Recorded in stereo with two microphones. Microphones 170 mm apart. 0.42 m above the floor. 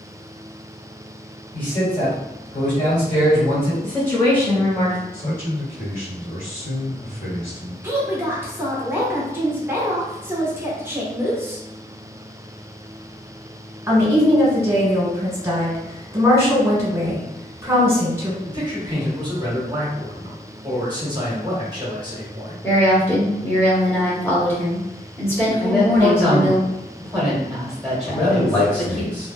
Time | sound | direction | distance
1.5 | a man speaking | 50° left (ahead or behind) | 2.0 m
3.8 | a woman speaking | 25° left (ahead or behind) | 1.4 m
5.1 | a man speaking | 50° left (ahead or behind) | 1.7 m
7.8 | a woman speaking | 15° right (ahead or behind) | 0.7 m
13.9 | a woman speaking | 15° right (ahead or behind) | 1.1 m
18.4 | a man speaking | 25° right (ahead or behind) | 0.9 m
22.6 | a woman speaking | 15° left (ahead or behind) | 1.1 m
25.6 | a woman speaking | 5° right (ahead or behind) | 1.1 m
28.1 | a man speaking | 20° left (ahead or behind) | 1.5 m